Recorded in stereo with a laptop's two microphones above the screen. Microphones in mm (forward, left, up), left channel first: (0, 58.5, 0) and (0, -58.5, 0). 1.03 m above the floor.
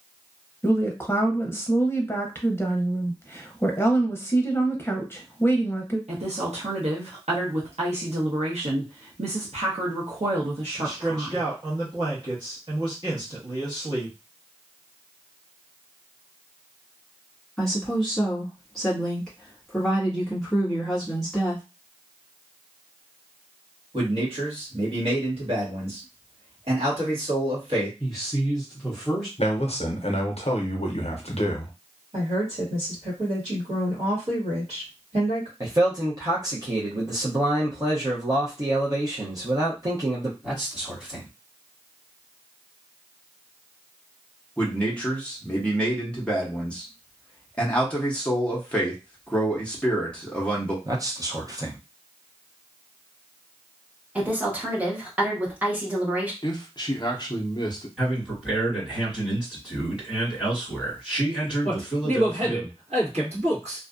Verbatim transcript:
Julia Cloud went slowly back to the dining room, where Ellen was seated on the couch, waiting like a... At this alternative, uttered with icy deliberation, Missus Packard recoiled with a sharp cry. Stretched out on the blankets and was instantly asleep. I suppose so, said Link, provided you can prove your husband's death. Good natures may be made into bad ones, and out of a soul of faith. He seized the first. Now listen, and I will tell you what you have to do. I heard, said Missus Pepper, that you'd grown awfully rich, and I... I felt intoxicated with the sublime pleasure of lofty elevations, without thinking of the... That's the sort of thing. Good natures may be made into bad ones, and out of a soul of faith grow a spirit of unbelief. That's the sort of thing. At this alternative, uttered with icy deliberation. If she actually missed it. Having prepared at Hampton Institute and elsewhere, she entered what? the Philadelphia... Name of heaven, I've kept books.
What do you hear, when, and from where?
0.6 s a woman speaking: 20° left (ahead or behind), 0.5 m
6.1 s a woman speaking: 70° right (ahead or behind), 0.7 m
10.8 s a man speaking: 35° right (ahead or behind), 0.9 m
17.6 s a woman speaking: centre (ahead or behind), 1.4 m
23.9 s a man speaking: 55° right (ahead or behind), 1.4 m
28.0 s a man speaking: centre (ahead or behind), 0.6 m
29.4 s a man speaking: 60° left (ahead or behind), 0.6 m
32.1 s a woman speaking: 60° right (ahead or behind), 1.4 m
35.6 s a man speaking: 30° right (ahead or behind), 0.6 m
40.4 s a man speaking: 5° right (ahead or behind), 1.5 m
44.6 s a man speaking: 10° left (ahead or behind), 0.7 m
50.9 s a man speaking: 30° right (ahead or behind), 0.6 m
54.1 s a woman speaking: 15° right (ahead or behind), 0.9 m
56.4 s a man speaking: 35° left (ahead or behind), 0.5 m
58.0 s a man speaking: 10° right (ahead or behind), 1.6 m
61.6 s a man speaking: 65° right (ahead or behind), 1.5 m